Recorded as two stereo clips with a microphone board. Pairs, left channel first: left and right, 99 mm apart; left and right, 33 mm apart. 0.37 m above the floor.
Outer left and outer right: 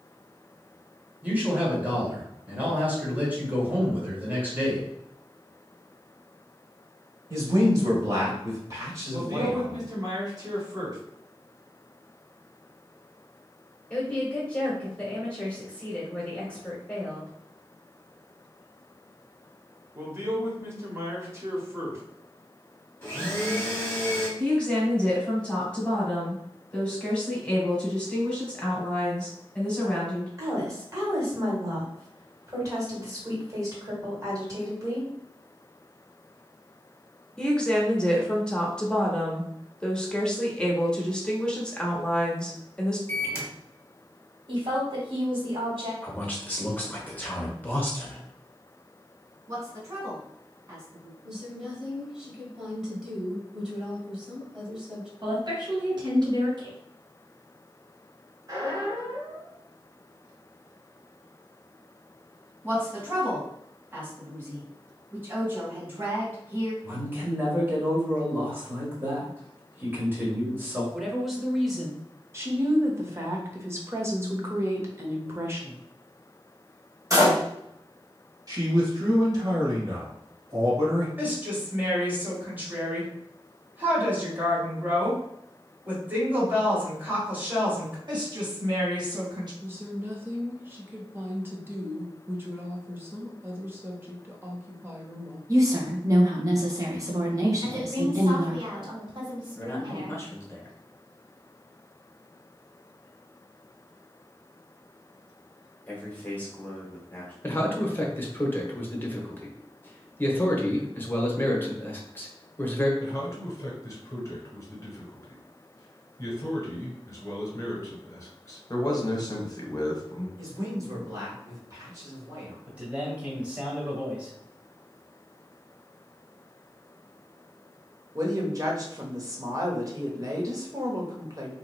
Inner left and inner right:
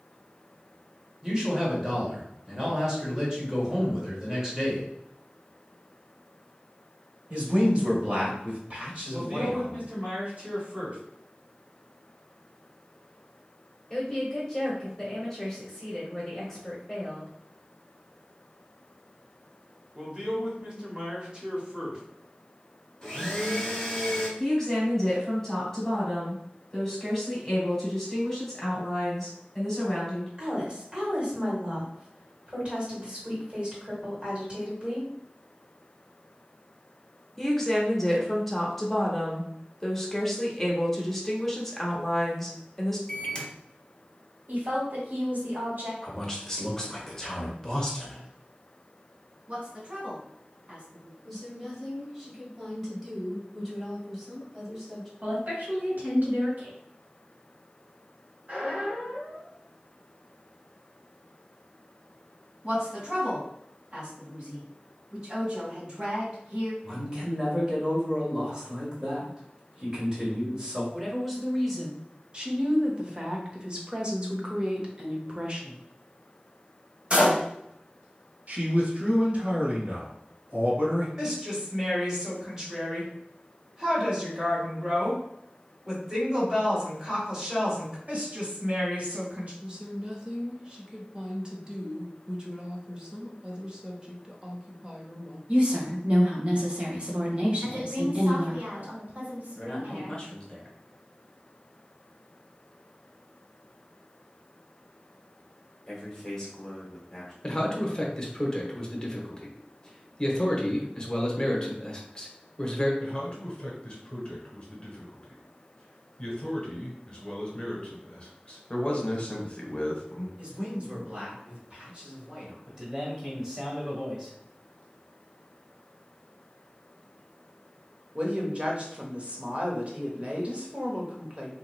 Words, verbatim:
You shall have a dollar, and I'll ask her to let you go home with her the next day. His wings were black with patches of white. We'll go with Mister Myers to her first. It would be a good joke if the amateur succeeded where the expert failed. We'll deal with Mister Myers' chair first. He examined it from top to bottom, though scarcely able to distinguish its outlines and the surrounding. Alice, Alice, my love, protested the sweet-faced cripple agitatedly. He examined it from top to bottom, though scarcely able to distinguish its outlines and the... He felt that he was the object. How much this looks like the town of Boston. What's the trouble? asked the Was there nothing she could find to do which would offer some other subject? I'll effectually attend to their case. What's the trouble? asked the Woozy, which Ojo had dragged here. One can never get over a loss like that, he continued. So whatever was the reason, she knew that the fact of his presence would create an impression. She withdrew entirely now, all but her... Mistress Mary is so contrary. How does your garden grow? With dingle bells and cockle shells, and Mistress Mary is so contrary. Was there nothing she could find to do which would offer some other subject to occupy her mind? You, sir, know how necessary subordination is in any softly out on the pleasant spring air. There are not any mushrooms there. Every face glowed with natural. But how to effect this project was the difficulty. The authority, as well as merits of Essex, was very... But how to effect this project was the difficulty. The authority, as well as merits of Essex. There was no sympathy with them. His wings were black with patches of white on. But to them came the sound of a voice. William judged from the smile that he had made his formal complaint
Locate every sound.
1.2 s a man speaking: 15° right (ahead or behind), 1.5 m
7.3 s a man speaking: 35° right (ahead or behind), 1.4 m
9.1 s a man speaking: 40° right (ahead or behind), 2.0 m
13.9 s a woman speaking: 10° left (ahead or behind), 1.6 m
19.9 s a man speaking: 25° right (ahead or behind), 1.3 m
23.0 s a blender: 20° left (ahead or behind), 1.7 m
24.4 s a woman speaking: 10° left (ahead or behind), 1.9 m
30.4 s a woman speaking: 35° right (ahead or behind), 2 m
37.4 s a woman speaking: 10° left (ahead or behind), 1.0 m
43.1 s a microwave: 25° left (ahead or behind), 0.8 m
44.5 s a woman speaking: 60° right (ahead or behind), 1.9 m
46.0 s a man speaking: 20° left (ahead or behind), 1.2 m
49.5 s a woman speaking: 35° right (ahead or behind), 1.8 m
51.2 s a woman speaking: 5° right (ahead or behind), 1.9 m
55.2 s a woman speaking: 50° right (ahead or behind), 2 m
58.5 s a squeak: 35° right (ahead or behind), 2.0 m
62.6 s a woman speaking: 20° right (ahead or behind), 2 m
66.8 s a man speaking: 20° right (ahead or behind), 1.8 m
70.9 s a woman speaking: centre (ahead or behind), 1.0 m
72.3 s a woman speaking: 25° right (ahead or behind), 0.9 m
77.1 s a door slam: 35° right (ahead or behind), 1.7 m
78.5 s a man speaking: 40° right (ahead or behind), 1.5 m
81.2 s a woman speaking: 20° right (ahead or behind), 1.8 m
88.1 s a woman speaking: 50° right (ahead or behind), 2 m
89.6 s a woman speaking: 25° right (ahead or behind), 0.9 m
95.5 s a woman speaking: 35° right (ahead or behind), 1.3 m
97.6 s a woman speaking: 55° right (ahead or behind), 1.7 m
99.5 s a man speaking: 30° left (ahead or behind), 1.3 m
105.9 s a man speaking: 15° left (ahead or behind), 1.2 m
107.4 s a man speaking: 20° left (ahead or behind), 1.0 m
113.0 s a man speaking: 30° left (ahead or behind), 1.7 m
118.7 s a man speaking: 40° left (ahead or behind), 1.0 m
120.4 s a man speaking: 35° right (ahead or behind), 1.8 m
122.7 s a man speaking: 15° right (ahead or behind), 1.2 m
128.2 s a woman speaking: 35° right (ahead or behind), 0.9 m